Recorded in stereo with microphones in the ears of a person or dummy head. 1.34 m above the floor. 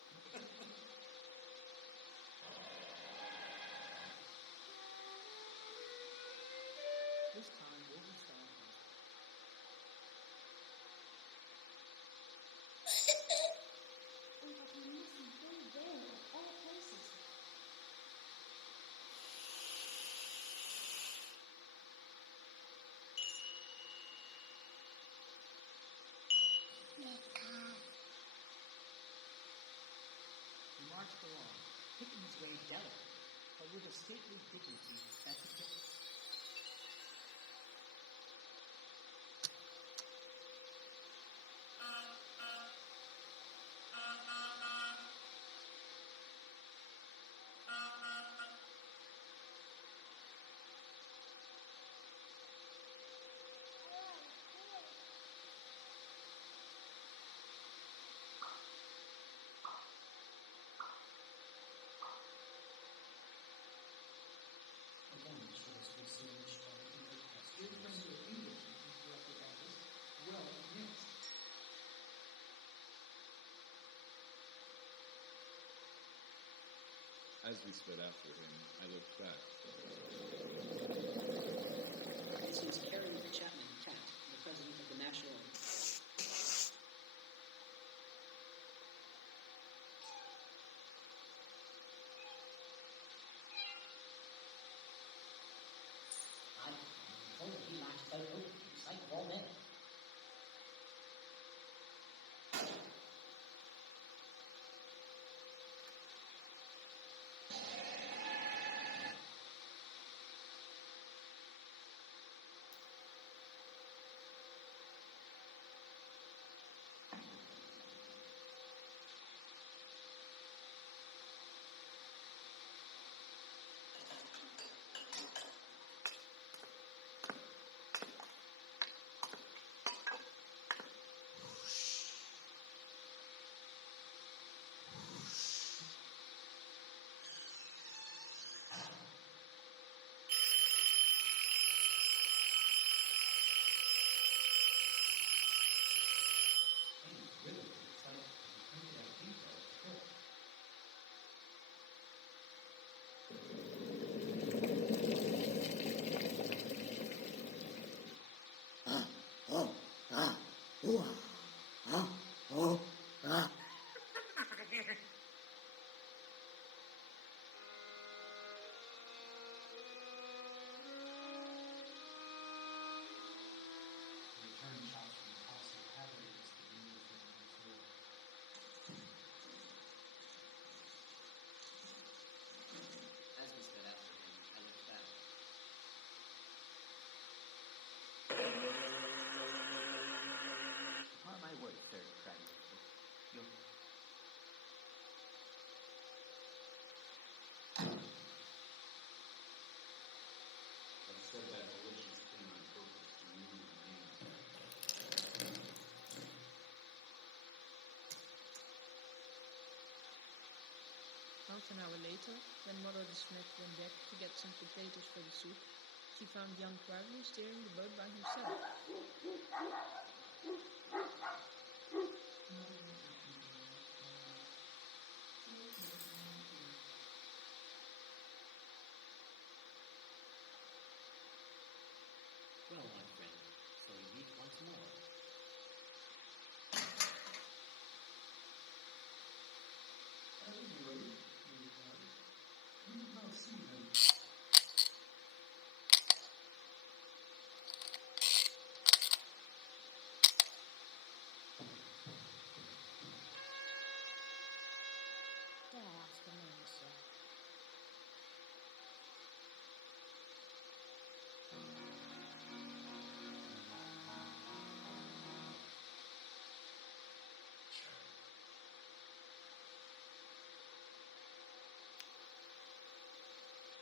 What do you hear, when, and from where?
0.1 s laughter: 40° left (ahead or behind), 4 m
2.4 s a shout: 10° right (ahead or behind), 5.5 m
4.7 s a flute: 40° left (ahead or behind), 5.5 m
7.3 s a man speaking: 50° right (ahead or behind), 1.9 m
12.9 s a baby crying: 25° left (ahead or behind), 1.1 m
14.4 s a woman speaking: 75° left (ahead or behind), 3 m
19.1 s a hiss: 75° left (ahead or behind), 6 m
23.2 s a chime: 30° left (ahead or behind), 1.1 m
26.7 s a child speaking: 45° right (ahead or behind), 0.6 m
30.8 s a man speaking: 20° right (ahead or behind), 2.5 m
34.6 s a chime: 30° left (ahead or behind), 2.5 m
39.4 s a squeak: 70° right (ahead or behind), 0.5 m
41.8 s a car horn: 20° left (ahead or behind), 6.5 m
53.8 s a child speaking: 50° left (ahead or behind), 1.6 m
58.4 s a pop: 65° right (ahead or behind), 7 m
65.1 s a man speaking: 30° left (ahead or behind), 7.5 m
67.6 s a woman speaking: 55° left (ahead or behind), 4.5 m
71.2 s a bell: 30° left (ahead or behind), 4 m
77.4 s a man speaking: 50° right (ahead or behind), 0.8 m
79.6 s boiling: 15° right (ahead or behind), 0.6 m
82.4 s a man speaking: 35° right (ahead or behind), 3 m
85.5 s writing: 85° left, 1.1 m
90.0 s a cat meowing: 50° left (ahead or behind), 9 m
96.6 s a man speaking: 20° left (ahead or behind), 6 m
102.5 s a gunshot: 60° right (ahead or behind), 2.5 m
107.5 s a shout: 55° right (ahead or behind), 2.5 m
112.7 s a ringtone: 85° left, 6.5 m
117.1 s an explosion: 20° right (ahead or behind), 4 m
123.9 s dishes clattering: 55° left (ahead or behind), 5 m
126.0 s chopping: 15° right (ahead or behind), 1.3 m
131.3 s a whoosh: 85° left, 0.7 m
137.2 s a door slam: 15° left (ahead or behind), 7.5 m
140.3 s a phone ringing: 50° right (ahead or behind), 0.7 m
147.0 s a man speaking: 40° right (ahead or behind), 5 m
153.3 s boiling: 40° left (ahead or behind), 1.0 m
158.9 s a shout: 20° left (ahead or behind), 0.9 m
163.6 s laughter: 15° left (ahead or behind), 2 m
167.5 s a violin: 80° left, 5.5 m
174.3 s a man speaking: 25° left (ahead or behind), 7.5 m
178.5 s a drawer: 55° right (ahead or behind), 7.5 m
183.4 s a man speaking: 85° left, 3.5 m
188.3 s a blender: 10° left (ahead or behind), 1.2 m
191.1 s a man speaking: 10° left (ahead or behind), 1.9 m
192.5 s a ringtone: 20° left (ahead or behind), 1.0 m
197.8 s a door slam: 75° right (ahead or behind), 7 m
201.1 s a man speaking: 25° left (ahead or behind), 4.5 m
204.2 s dripping: 75° left (ahead or behind), 4 m
208.1 s a squeak: 60° right (ahead or behind), 2.5 m
211.5 s a woman speaking: 55° right (ahead or behind), 0.7 m
218.2 s a dog barking: 10° left (ahead or behind), 1.5 m
222.5 s a woman speaking: 70° right (ahead or behind), 8.5 m
225.7 s a dropped coin: 20° left (ahead or behind), 4 m
232.7 s a man speaking: 40° right (ahead or behind), 2.5 m
236.7 s crushing: 60° left (ahead or behind), 0.9 m
240.4 s a man speaking: 15° left (ahead or behind), 6 m
243.9 s a camera shutter: 55° left (ahead or behind), 0.6 m
251.6 s footsteps: 30° left (ahead or behind), 5.5 m; by 253.2 s 35° left (ahead or behind), 6.5 m
253.3 s a trumpet: 70° right (ahead or behind), 5 m
255.7 s a woman speaking: 20° left (ahead or behind), 1.1 m
261.5 s a piano: centre (ahead or behind), 6.5 m
267.7 s whispering: 25° left (ahead or behind), 6 m
272.0 s a finger snap: 65° left (ahead or behind), 0.6 m